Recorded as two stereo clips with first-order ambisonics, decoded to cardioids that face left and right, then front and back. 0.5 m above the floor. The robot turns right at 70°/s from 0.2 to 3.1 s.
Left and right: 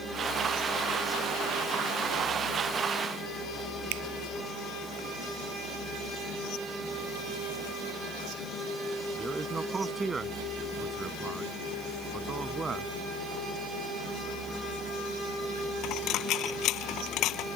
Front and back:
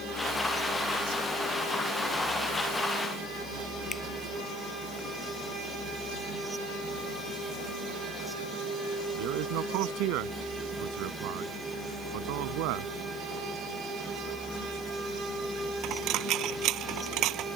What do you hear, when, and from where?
3.9 s a finger snap: 80° right
9.2 s a man speaking: 165° right
15.8 s a dropped coin: 135° left